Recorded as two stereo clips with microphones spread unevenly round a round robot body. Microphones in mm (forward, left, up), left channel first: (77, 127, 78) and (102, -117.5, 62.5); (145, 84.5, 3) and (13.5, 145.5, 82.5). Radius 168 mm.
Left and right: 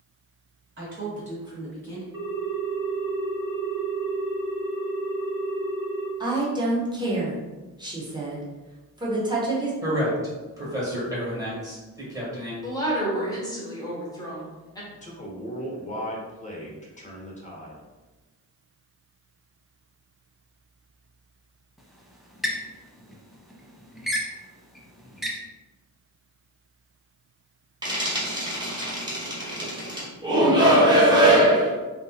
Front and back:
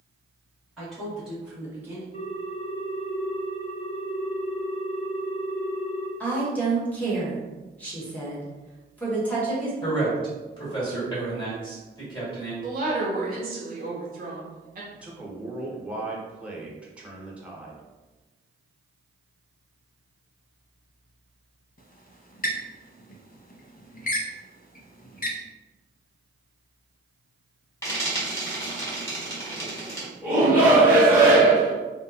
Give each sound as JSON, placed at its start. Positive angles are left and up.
{"t": 0.8, "sound": "a woman speaking", "azimuth_deg": -85, "distance_m": 1.8}
{"t": 2.1, "sound": "a ringtone", "azimuth_deg": -10, "distance_m": 1.4}
{"t": 6.2, "sound": "a woman speaking", "azimuth_deg": -25, "distance_m": 1.3}
{"t": 9.8, "sound": "a man speaking", "azimuth_deg": -15, "distance_m": 1.8}
{"t": 12.6, "sound": "a woman speaking", "azimuth_deg": 160, "distance_m": 1.2}
{"t": 14.9, "sound": "a man speaking", "azimuth_deg": 40, "distance_m": 1.2}
{"t": 21.8, "sound": "a squeak", "azimuth_deg": 5, "distance_m": 0.8}
{"t": 27.8, "sound": "frying", "azimuth_deg": -20, "distance_m": 1.8}
{"t": 30.2, "sound": "a shout", "azimuth_deg": -55, "distance_m": 1.3}